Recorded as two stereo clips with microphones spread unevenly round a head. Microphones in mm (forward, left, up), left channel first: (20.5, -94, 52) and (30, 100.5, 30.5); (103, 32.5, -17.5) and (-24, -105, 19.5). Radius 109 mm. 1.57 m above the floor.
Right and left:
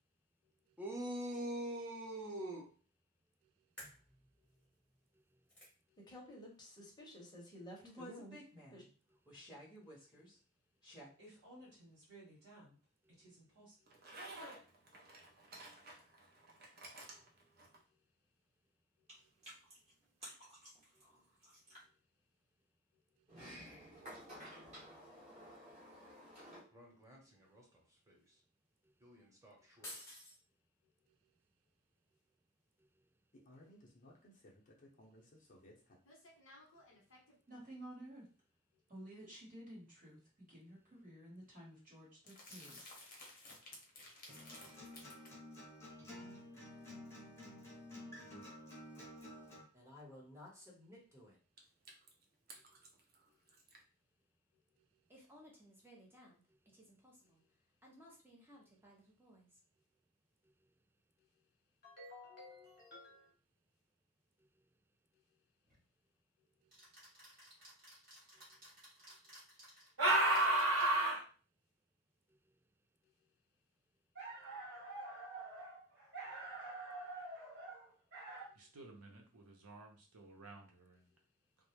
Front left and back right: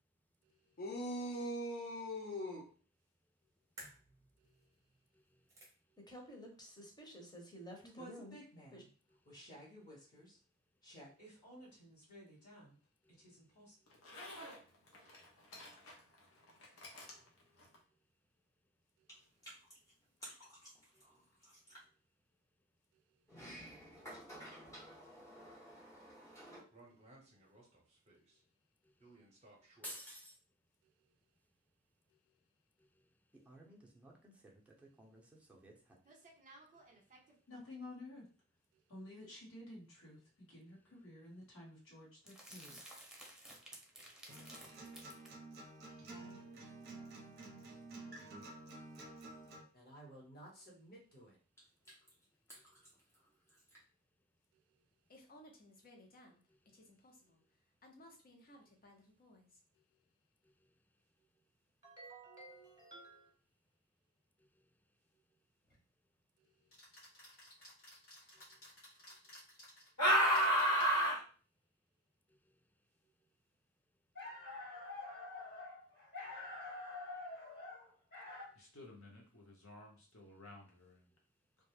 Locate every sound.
0.8 s a shout: 5° left, 0.6 m; by 2.7 s 90° left, 1.0 m
3.8 s a crack: 165° right, 0.7 m
6.0 s a woman speaking: 25° right, 0.8 m
7.8 s a woman speaking: straight ahead, 1.0 m
11.2 s a woman speaking: 70° left, 1.2 m
13.9 s a zipper: 45° left, 0.6 m
19.1 s chewing: 120° left, 1.0 m
23.3 s a sliding door: 130° left, 0.8 m
26.7 s a man speaking: 165° left, 0.6 m
29.8 s breaking glass: 50° right, 0.7 m
33.3 s a man speaking: 60° right, 0.7 m
36.0 s a woman speaking: 105° right, 0.8 m
37.5 s a woman speaking: 40° left, 1.2 m
42.3 s crumpling: 45° right, 0.7 m
44.3 s a guitar: 170° right, 0.5 m
49.7 s a man speaking: 10° left, 1.1 m
51.6 s chewing: 120° left, 0.5 m
55.1 s a woman speaking: 5° left, 0.7 m
61.8 s a ringtone: 90° right, 1.3 m
65.7 s ticking: 60° left, 1.1 m
70.0 s a scream: 70° left, 1.2 m
74.2 s a dog barking: 65° left, 1.8 m
78.5 s a man speaking: 85° left, 0.7 m